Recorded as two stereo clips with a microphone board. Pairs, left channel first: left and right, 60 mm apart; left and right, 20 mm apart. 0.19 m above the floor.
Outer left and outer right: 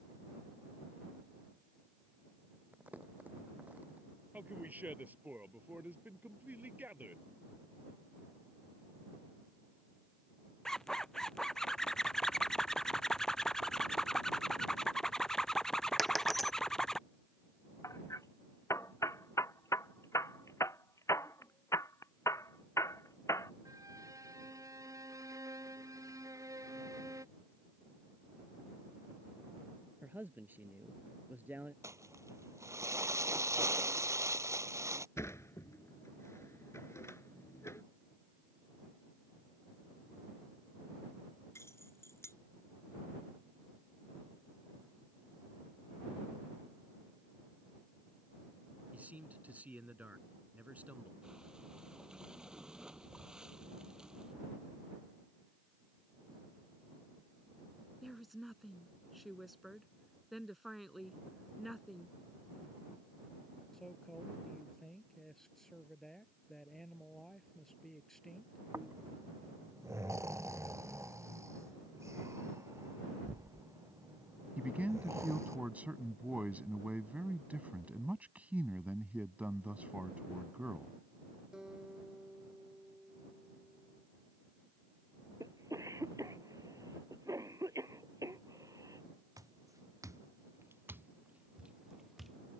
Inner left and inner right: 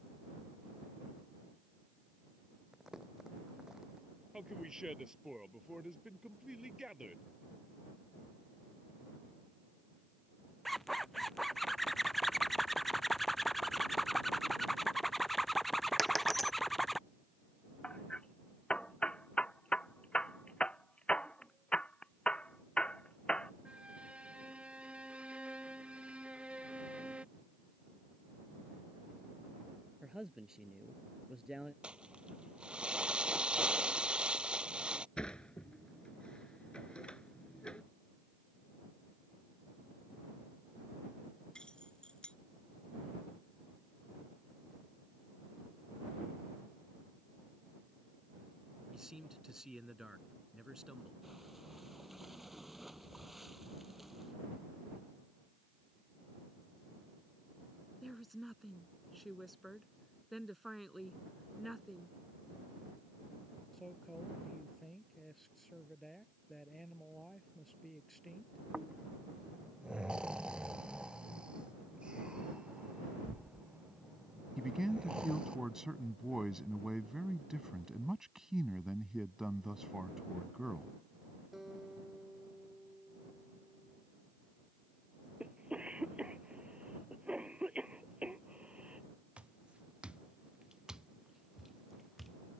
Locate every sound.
2.7 s crumpling: 25° right (ahead or behind)
4.3 s a man speaking: 30° right (ahead or behind)
10.7 s a zipper: 10° left (ahead or behind)
16.0 s a dropped coin: centre (ahead or behind)
17.8 s hammering: 55° left (ahead or behind)
23.6 s a violin: 65° right (ahead or behind)
30.0 s a man speaking: 30° right (ahead or behind)
31.8 s crumpling: 55° right (ahead or behind)
35.2 s a sliding door: 50° left (ahead or behind)
41.5 s keys jangling: 50° left (ahead or behind)
48.9 s a man speaking: 25° right (ahead or behind)
51.2 s breathing: 10° right (ahead or behind)
58.0 s a woman speaking: centre (ahead or behind)
63.7 s a man speaking: 5° left (ahead or behind)
68.7 s snoring: 55° right (ahead or behind)
74.6 s a man speaking: 25° right (ahead or behind)
81.5 s a guitar: 10° right (ahead or behind)
85.4 s a cough: 70° right (ahead or behind)
89.4 s footsteps: 70° right (ahead or behind); by 92.4 s centre (ahead or behind)